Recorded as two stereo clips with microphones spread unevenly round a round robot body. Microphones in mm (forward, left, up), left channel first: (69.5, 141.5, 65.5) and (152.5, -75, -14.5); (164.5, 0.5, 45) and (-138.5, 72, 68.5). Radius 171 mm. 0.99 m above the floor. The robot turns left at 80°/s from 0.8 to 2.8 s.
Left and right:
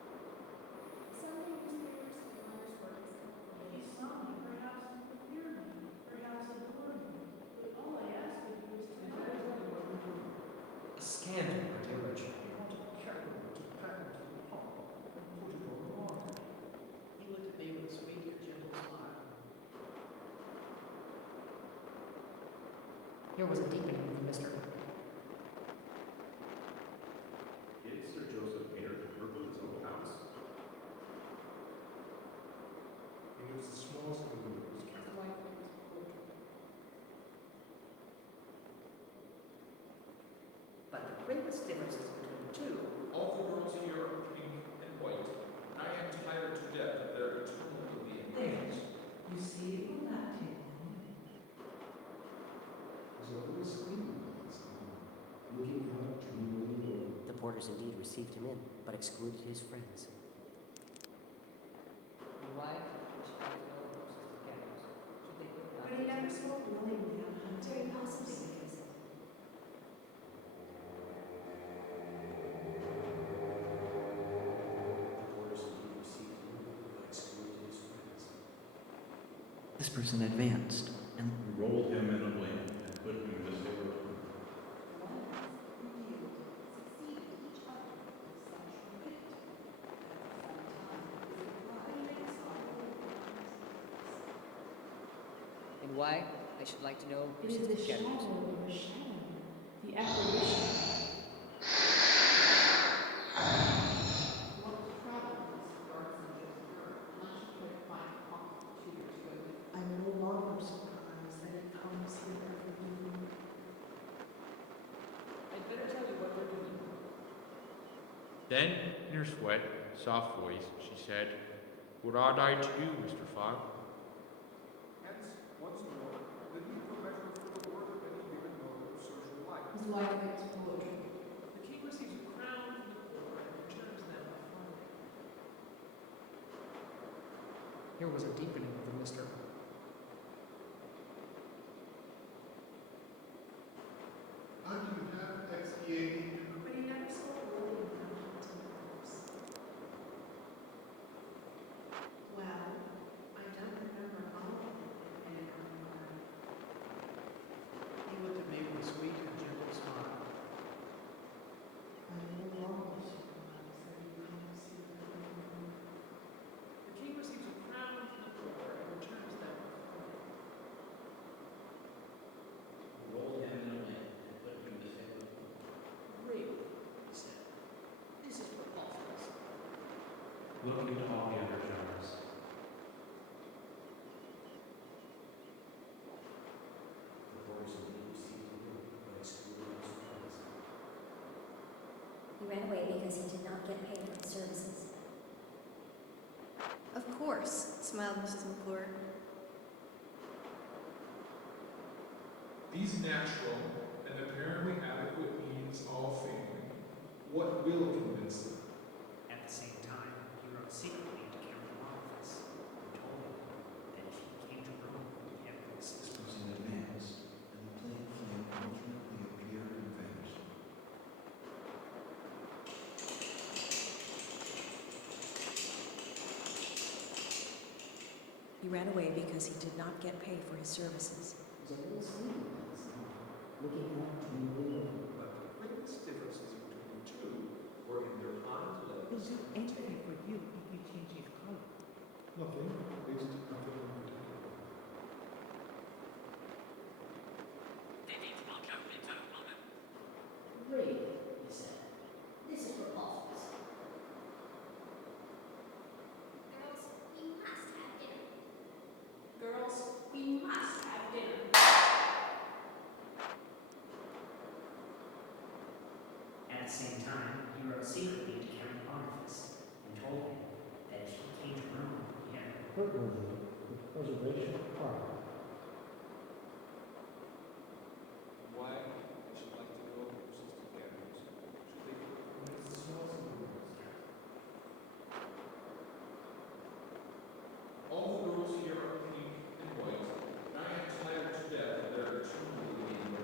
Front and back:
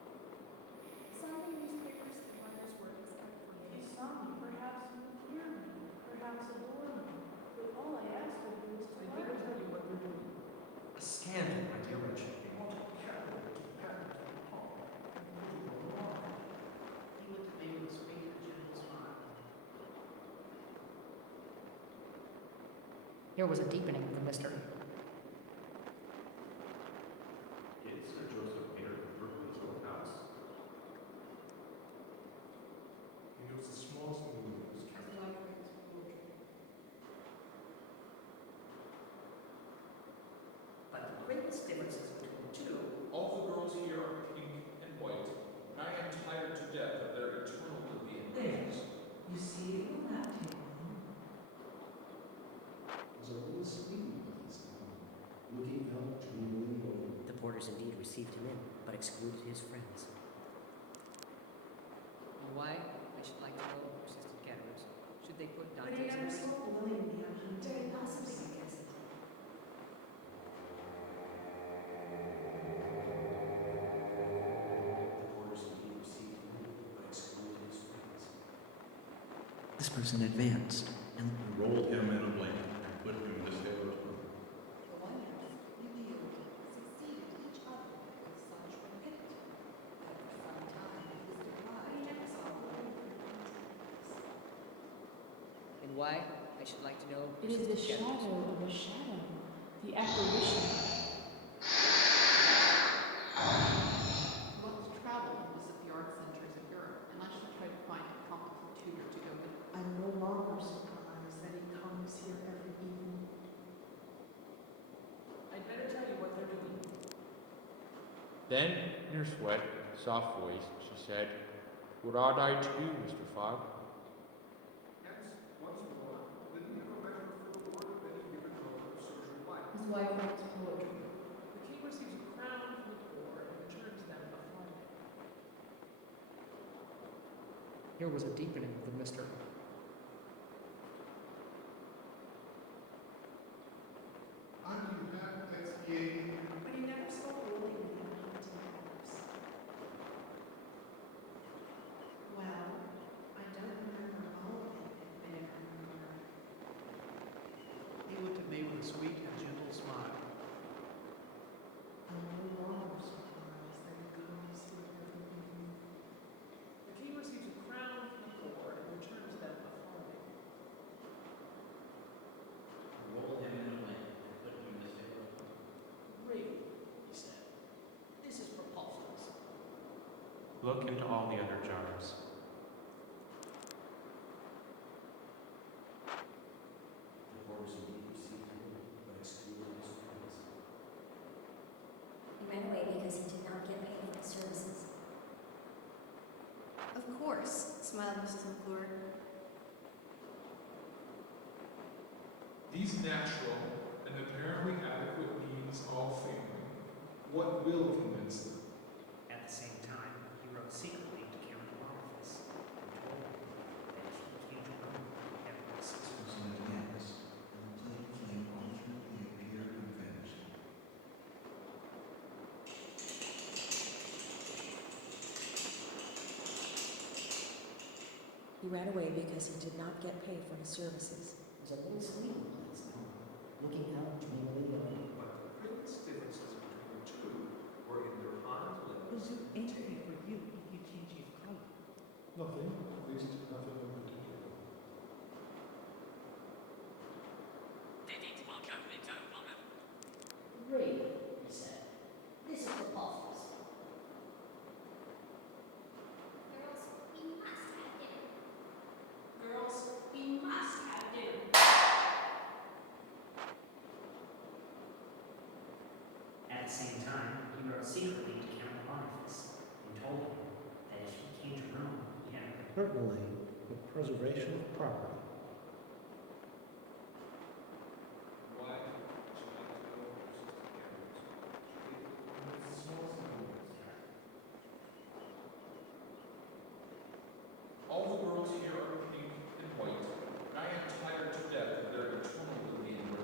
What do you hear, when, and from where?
1.1 s a woman speaking: 65° right, 0.8 m; by 3.9 s 160° left, 0.8 m
3.5 s a woman speaking: 110° right, 1.8 m
9.0 s a man speaking: 170° right, 1.6 m
11.0 s a man speaking: 10° right, 1.9 m
12.4 s a man speaking: straight ahead, 1.7 m
17.2 s a man speaking: 40° left, 2 m
23.4 s a man speaking: 145° left, 0.6 m
27.8 s a man speaking: 25° left, 2.5 m
33.4 s a man speaking: 10° right, 2.5 m
35.0 s a woman speaking: 25° left, 2 m
40.9 s a man speaking: 15° left, 1.9 m
43.1 s a man speaking: 90° left, 1.6 m
48.3 s a woman speaking: 135° left, 2.5 m
53.1 s a man speaking: 85° left, 3 m
57.3 s a man speaking: 20° left, 0.6 m
62.4 s a man speaking: 155° right, 0.5 m
65.8 s a woman speaking: 120° left, 3 m
67.6 s a woman speaking: 100° left, 2.5 m
70.2 s singing: 170° right, 0.9 m
75.2 s a man speaking: 5° left, 2.5 m
79.8 s a man speaking: 15° right, 0.6 m
81.4 s a man speaking: 150° right, 0.9 m
84.9 s a woman speaking: 155° right, 1.0 m
91.8 s a woman speaking: straight behind, 1.2 m
95.8 s a man speaking: 50° left, 0.5 m
97.4 s a woman speaking: 115° right, 0.6 m
100.0 s snoring: 20° left, 2.0 m
104.6 s a woman speaking: 165° right, 0.7 m
109.7 s a woman speaking: 80° left, 2.5 m
115.5 s a man speaking: 35° left, 2 m
118.5 s a man speaking: 90° left, 0.6 m
125.0 s a man speaking: 30° left, 1.8 m
129.7 s a woman speaking: 130° right, 1.1 m
131.5 s a woman speaking: 85° left, 1.7 m
138.0 s a man speaking: 135° left, 0.6 m
144.6 s a man speaking: 15° right, 1.9 m
146.6 s a woman speaking: 85° right, 1.4 m
152.2 s a woman speaking: 80° right, 1.1 m
158.1 s a man speaking: 145° left, 0.9 m
162.1 s a woman speaking: 135° right, 0.9 m
166.9 s a woman speaking: 70° left, 1.5 m
173.0 s a man speaking: 120° left, 1.4 m
176.1 s a man speaking: 25° right, 1.4 m
180.6 s a man speaking: straight behind, 0.8 m
187.3 s a man speaking: 60° left, 2 m
192.4 s a woman speaking: 10° left, 2 m
196.9 s a woman speaking: 15° left, 1.1 m
202.7 s a man speaking: 50° right, 1.7 m
209.3 s a man speaking: 110° left, 1.0 m
216.0 s a man speaking: 20° left, 2 m
222.7 s typing on a keyboard: 90° left, 2 m
228.6 s a woman speaking: 90° left, 0.7 m
231.6 s a man speaking: 175° right, 1.1 m
235.2 s a man speaking: straight ahead, 2.5 m
239.1 s a man speaking: 50° left, 0.6 m
242.3 s a man speaking: 60° left, 1.3 m
248.1 s whispering: 75° left, 0.7 m
250.5 s a man speaking: 65° left, 2.5 m
256.5 s a woman speaking: 55° left, 1.3 m
259.3 s a woman speaking: 30° left, 2.5 m
261.5 s a clap: 95° left, 1.9 m
266.5 s a man speaking: 115° left, 3 m
272.8 s a man speaking: 135° right, 0.5 m
278.4 s a man speaking: 25° left, 1.6 m
282.4 s a man speaking: 20° right, 2.5 m
287.9 s a man speaking: 175° right, 1.1 m